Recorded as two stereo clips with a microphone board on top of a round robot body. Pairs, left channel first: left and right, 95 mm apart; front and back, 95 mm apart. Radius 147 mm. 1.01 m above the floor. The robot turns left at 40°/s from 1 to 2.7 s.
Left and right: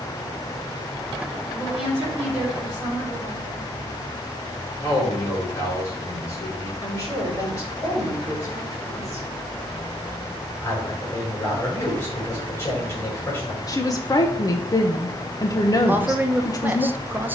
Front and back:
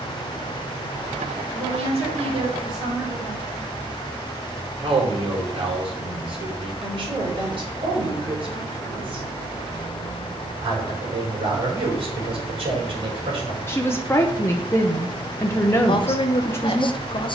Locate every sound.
1.5 s a woman speaking: 155° right, 3.5 m; by 3.7 s 160° left, 3.5 m
4.8 s a man speaking: 150° left, 4 m
6.8 s a woman speaking: 155° left, 4 m
10.6 s a man speaking: 160° left, 4.5 m
13.7 s a woman speaking: 55° left, 1.0 m
15.9 s a woman speaking: 20° right, 1.0 m